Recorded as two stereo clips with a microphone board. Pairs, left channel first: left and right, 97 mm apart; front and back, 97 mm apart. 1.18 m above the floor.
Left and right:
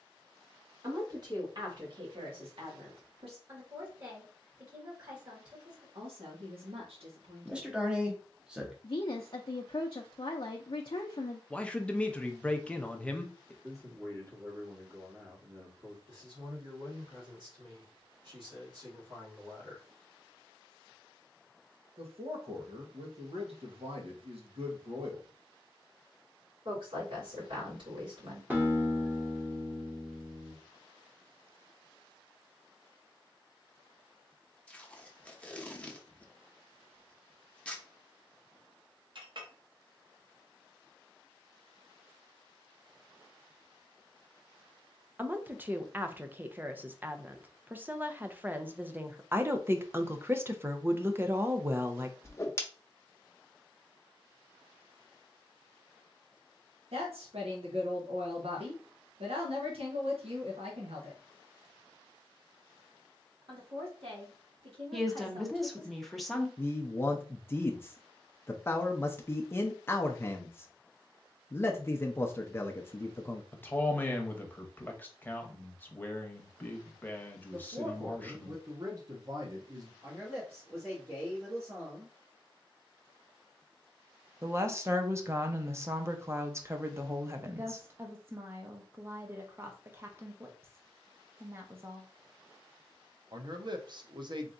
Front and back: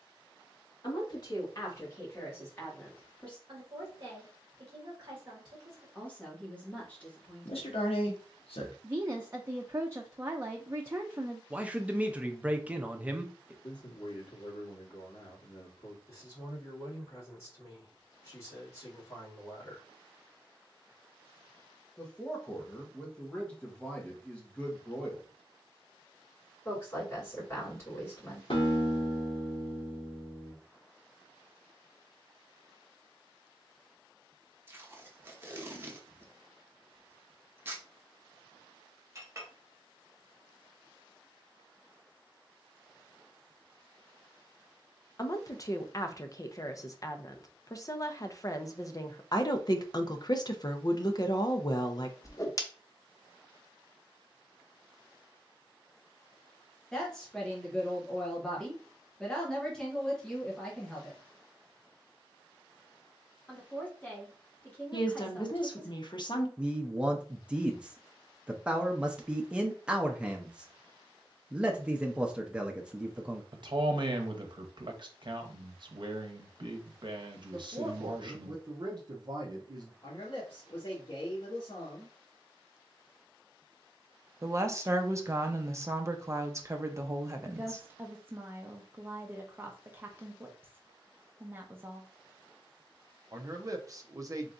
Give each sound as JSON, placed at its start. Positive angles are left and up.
{"t": 0.8, "sound": "a woman speaking", "azimuth_deg": -40, "distance_m": 2.0}
{"t": 3.5, "sound": "a woman speaking", "azimuth_deg": -130, "distance_m": 1.6}
{"t": 6.0, "sound": "a woman speaking", "azimuth_deg": -75, "distance_m": 2.0}
{"t": 7.5, "sound": "a man speaking", "azimuth_deg": -10, "distance_m": 0.9}
{"t": 8.8, "sound": "a woman speaking", "azimuth_deg": 115, "distance_m": 0.5}
{"t": 11.5, "sound": "a man speaking", "azimuth_deg": 140, "distance_m": 0.5}
{"t": 13.6, "sound": "a man speaking", "azimuth_deg": -40, "distance_m": 2.5}
{"t": 16.1, "sound": "a man speaking", "azimuth_deg": -55, "distance_m": 2.5}
{"t": 22.0, "sound": "a man speaking", "azimuth_deg": -75, "distance_m": 1.4}
{"t": 26.6, "sound": "a woman speaking", "azimuth_deg": -65, "distance_m": 3.0}
{"t": 28.5, "sound": "a guitar", "azimuth_deg": -20, "distance_m": 1.6}
{"t": 34.7, "sound": "tape being pulled", "azimuth_deg": 155, "distance_m": 0.8}
{"t": 39.1, "sound": "a clink", "azimuth_deg": -125, "distance_m": 0.9}
{"t": 45.2, "sound": "a woman speaking", "azimuth_deg": -30, "distance_m": 0.5}
{"t": 49.3, "sound": "a woman speaking", "azimuth_deg": -30, "distance_m": 0.6}
{"t": 52.2, "sound": "a whoosh", "azimuth_deg": 35, "distance_m": 0.8}
{"t": 56.9, "sound": "a woman speaking", "azimuth_deg": -85, "distance_m": 1.0}
{"t": 63.5, "sound": "a woman speaking", "azimuth_deg": -70, "distance_m": 2.0}
{"t": 64.9, "sound": "a woman speaking", "azimuth_deg": 0, "distance_m": 0.9}
{"t": 66.6, "sound": "a man speaking", "azimuth_deg": 115, "distance_m": 0.6}
{"t": 73.5, "sound": "a man speaking", "azimuth_deg": 155, "distance_m": 0.8}
{"t": 77.5, "sound": "a man speaking", "azimuth_deg": -140, "distance_m": 0.8}
{"t": 80.0, "sound": "a man speaking", "azimuth_deg": -30, "distance_m": 1.8}
{"t": 84.4, "sound": "a woman speaking", "azimuth_deg": -140, "distance_m": 0.7}
{"t": 87.4, "sound": "a woman speaking", "azimuth_deg": -135, "distance_m": 0.7}
{"t": 93.3, "sound": "a man speaking", "azimuth_deg": -130, "distance_m": 0.7}